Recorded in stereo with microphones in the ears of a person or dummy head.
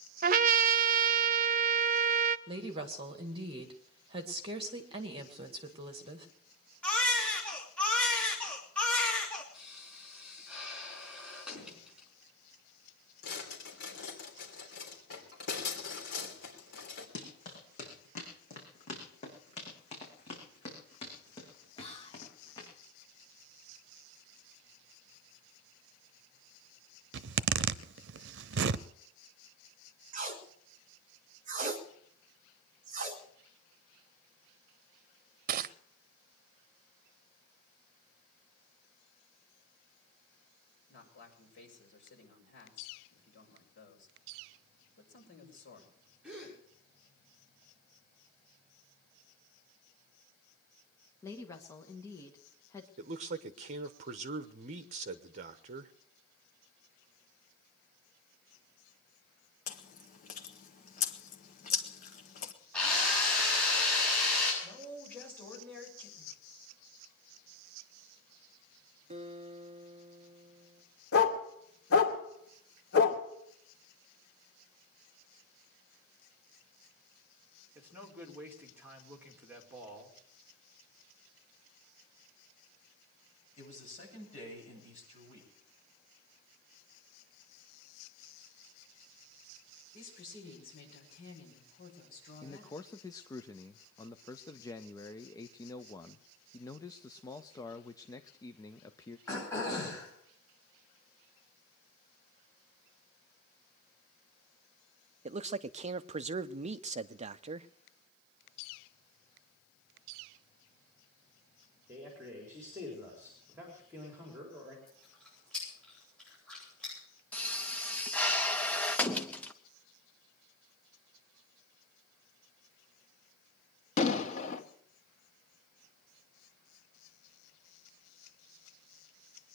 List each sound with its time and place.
0.2 s a trumpet: 50° right (ahead or behind), 0.6 m
2.5 s a woman speaking: 35° right (ahead or behind), 2 m
6.8 s a baby crying: centre (ahead or behind), 3 m
9.5 s a pop: 10° right (ahead or behind), 5 m
13.2 s a drawer: 55° left (ahead or behind), 3 m
17.1 s running footsteps: 45° left (ahead or behind), 4.5 m; by 22.7 s 20° left (ahead or behind), 6.5 m
21.8 s whispering: 25° left (ahead or behind), 3 m
27.1 s a zipper: 65° right (ahead or behind), 0.7 m
30.1 s tape being pulled: 50° right (ahead or behind), 1.9 m
35.5 s crushing: 50° right (ahead or behind), 0.7 m
40.9 s a man speaking: 55° left (ahead or behind), 5.5 m
46.2 s a gasp: 10° right (ahead or behind), 6.5 m
51.2 s a woman speaking: 15° left (ahead or behind), 1.4 m
53.0 s a man speaking: 50° right (ahead or behind), 1.0 m
59.7 s chewing: 40° left (ahead or behind), 1.5 m
62.7 s a drill: centre (ahead or behind), 7.5 m
64.6 s a woman speaking: 5° left (ahead or behind), 6.5 m
69.1 s a guitar: 45° right (ahead or behind), 3 m
71.1 s a dog barking: 60° left (ahead or behind), 2.5 m
77.8 s a man speaking: 20° right (ahead or behind), 3 m
83.6 s a man speaking: 30° left (ahead or behind), 8.5 m
89.9 s a woman speaking: 45° left (ahead or behind), 6 m
92.4 s a man speaking: 15° left (ahead or behind), 0.6 m
99.3 s throat clearing: 10° left (ahead or behind), 9.5 m
105.2 s a man speaking: 40° right (ahead or behind), 0.6 m
111.9 s a man speaking: 25° right (ahead or behind), 4 m
114.9 s chewing: centre (ahead or behind), 9.5 m
117.3 s a pop: 5° left (ahead or behind), 0.9 m
124.0 s an explosion: 50° left (ahead or behind), 1.5 m